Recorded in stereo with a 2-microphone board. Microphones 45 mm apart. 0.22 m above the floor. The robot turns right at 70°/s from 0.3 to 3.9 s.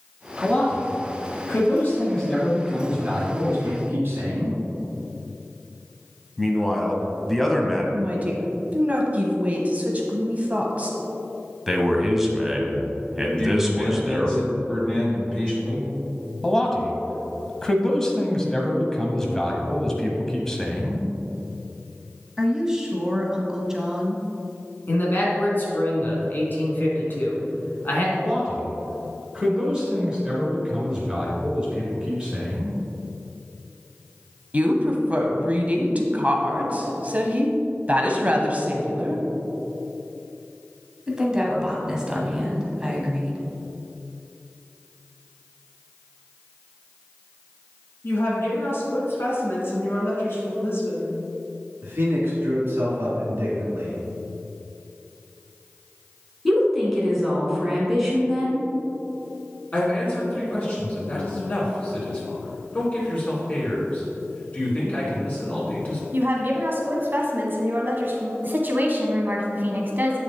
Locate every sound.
0.4 s a man speaking: 25° left, 1.9 m; by 4.5 s 90° right, 1.9 m
6.4 s a man speaking: 5° left (ahead or behind), 1.1 m
7.9 s a woman speaking: 30° right (ahead or behind), 1.2 m
11.7 s a man speaking: 5° right (ahead or behind), 1.2 m
13.4 s a man speaking: 20° left (ahead or behind), 1.9 m
16.4 s a man speaking: 10° left (ahead or behind), 1.2 m
22.4 s a woman speaking: 10° right (ahead or behind), 1.4 m
24.9 s a man speaking: 45° left (ahead or behind), 2 m
28.2 s a man speaking: 10° right (ahead or behind), 1.9 m
34.5 s a woman speaking: 30° right (ahead or behind), 1.1 m
41.1 s a woman speaking: 15° right (ahead or behind), 1.6 m
48.0 s a woman speaking: 60° left (ahead or behind), 2.5 m
51.8 s a man speaking: 50° right (ahead or behind), 3 m
56.5 s a woman speaking: 5° right (ahead or behind), 2.5 m
59.7 s a man speaking: 35° left (ahead or behind), 3 m
66.1 s a woman speaking: 45° right (ahead or behind), 1.5 m
68.4 s a woman speaking: 40° right (ahead or behind), 1.4 m